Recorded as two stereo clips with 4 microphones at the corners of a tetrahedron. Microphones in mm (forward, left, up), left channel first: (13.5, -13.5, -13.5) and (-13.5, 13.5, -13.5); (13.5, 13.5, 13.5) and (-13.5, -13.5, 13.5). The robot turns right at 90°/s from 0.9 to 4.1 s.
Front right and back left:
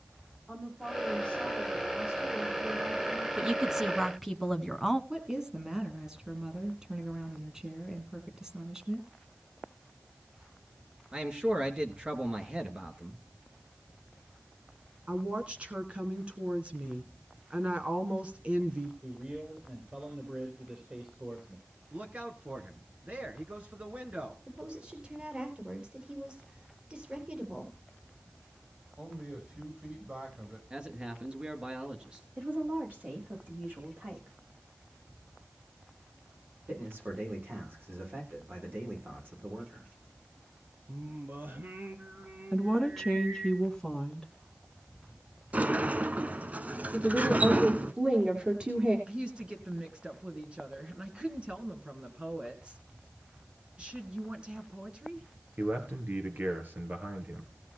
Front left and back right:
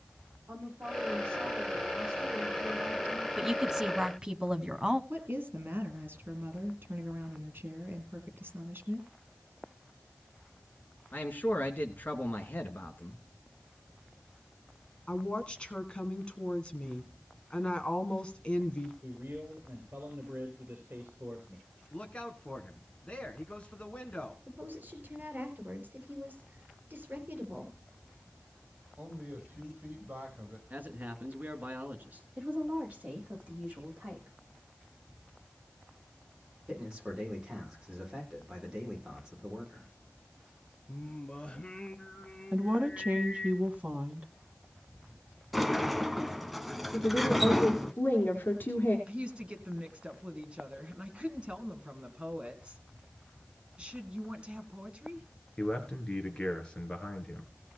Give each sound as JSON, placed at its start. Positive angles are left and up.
{"t": 0.5, "sound": "a woman speaking", "azimuth_deg": -140, "distance_m": 5.0}
{"t": 3.4, "sound": "a woman speaking", "azimuth_deg": 155, "distance_m": 1.0}
{"t": 5.1, "sound": "a woman speaking", "azimuth_deg": -155, "distance_m": 3.5}
{"t": 11.1, "sound": "a man speaking", "azimuth_deg": 80, "distance_m": 2.5}
{"t": 15.1, "sound": "a woman speaking", "azimuth_deg": 95, "distance_m": 2.0}
{"t": 19.0, "sound": "a man speaking", "azimuth_deg": -165, "distance_m": 4.0}
{"t": 21.9, "sound": "a man speaking", "azimuth_deg": 95, "distance_m": 2.5}
{"t": 24.5, "sound": "a woman speaking", "azimuth_deg": -165, "distance_m": 4.0}
{"t": 29.0, "sound": "a man speaking", "azimuth_deg": -170, "distance_m": 5.5}
{"t": 30.7, "sound": "a man speaking", "azimuth_deg": -165, "distance_m": 2.5}
{"t": 32.4, "sound": "a woman speaking", "azimuth_deg": 170, "distance_m": 7.0}
{"t": 36.7, "sound": "a man speaking", "azimuth_deg": 155, "distance_m": 8.0}
{"t": 40.9, "sound": "singing", "azimuth_deg": 110, "distance_m": 1.9}
{"t": 42.5, "sound": "a woman speaking", "azimuth_deg": -130, "distance_m": 1.5}
{"t": 45.5, "sound": "a sliding door", "azimuth_deg": 140, "distance_m": 0.8}
{"t": 46.9, "sound": "a woman speaking", "azimuth_deg": 70, "distance_m": 3.0}
{"t": 49.1, "sound": "a woman speaking", "azimuth_deg": 180, "distance_m": 2.0}
{"t": 55.6, "sound": "a man speaking", "azimuth_deg": 110, "distance_m": 3.5}